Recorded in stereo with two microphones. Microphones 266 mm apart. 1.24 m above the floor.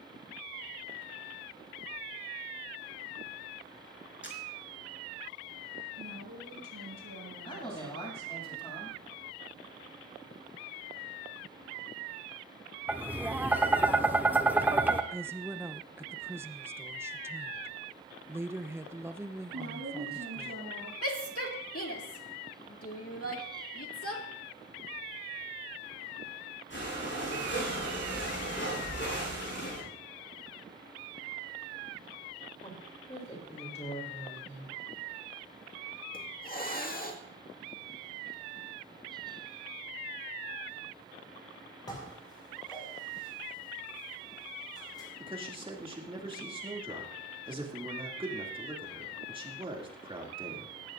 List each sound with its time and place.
4.2 s a camera shutter: 45° left (ahead or behind), 3.5 m
6.0 s a woman speaking: 80° right, 6 m
7.5 s a man speaking: 20° left (ahead or behind), 8 m
12.9 s tapping: 5° right (ahead or behind), 1.0 m
15.1 s a woman speaking: 10° right (ahead or behind), 0.8 m
19.5 s a woman speaking: 55° right (ahead or behind), 3 m
21.0 s a shout: 55° left (ahead or behind), 2.0 m
26.7 s breathing: 45° left (ahead or behind), 10 m
32.6 s a woman speaking: 25° left (ahead or behind), 3.5 m
36.1 s a hiss: 35° left (ahead or behind), 1.9 m
41.9 s dishes clattering: 15° left (ahead or behind), 6 m
45.2 s a man speaking: 20° right (ahead or behind), 2.5 m